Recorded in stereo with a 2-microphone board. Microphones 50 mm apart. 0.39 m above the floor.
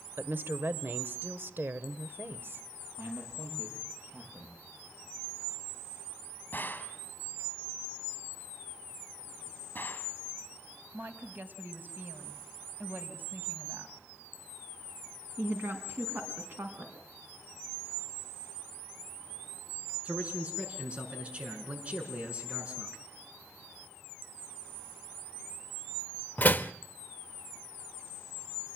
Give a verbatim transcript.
but Mister Redmayne still stared in her face. I am appointed captain. Mike could guess what he was feeling and what he was thinking about. He had drunk two cups of chocolate. Sir Richmond stretched himself in his chair and blinked cheerfully at a cigar smoke.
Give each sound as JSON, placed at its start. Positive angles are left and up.
{"t": 0.2, "sound": "a woman speaking", "side_deg": -45, "distance_m": 1.4}
{"t": 3.0, "sound": "a man speaking", "side_deg": -50, "distance_m": 9.5}
{"t": 6.5, "sound": "a gunshot", "side_deg": 40, "distance_m": 2.5}
{"t": 10.9, "sound": "a woman speaking", "side_deg": -40, "distance_m": 2.5}
{"t": 15.4, "sound": "a woman speaking", "side_deg": -45, "distance_m": 5.0}
{"t": 20.0, "sound": "a man speaking", "side_deg": -25, "distance_m": 5.5}
{"t": 26.4, "sound": "a door slam", "side_deg": 35, "distance_m": 0.9}